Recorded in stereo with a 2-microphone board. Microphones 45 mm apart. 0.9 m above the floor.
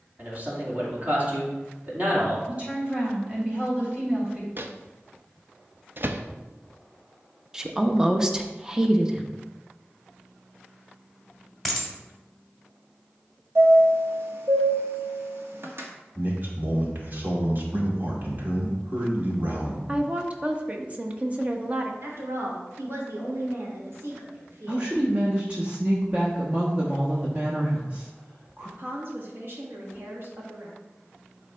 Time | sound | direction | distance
0.2 | a man speaking | 40° right (ahead or behind) | 2.5 m
2.5 | a woman speaking | 25° right (ahead or behind) | 4 m
4.6 | a microwave | 50° right (ahead or behind) | 0.5 m
7.5 | a woman speaking | 15° right (ahead or behind) | 0.7 m
11.7 | a dropped coin | 5° right (ahead or behind) | 1.6 m
13.6 | a chime | 65° right (ahead or behind) | 1.1 m
16.1 | a man speaking | 50° right (ahead or behind) | 2 m
19.9 | a woman speaking | 30° right (ahead or behind) | 1.0 m
22.0 | a woman speaking | 70° right (ahead or behind) | 2.5 m
24.7 | a woman speaking | 30° right (ahead or behind) | 1.1 m
28.8 | a woman speaking | 55° right (ahead or behind) | 1.9 m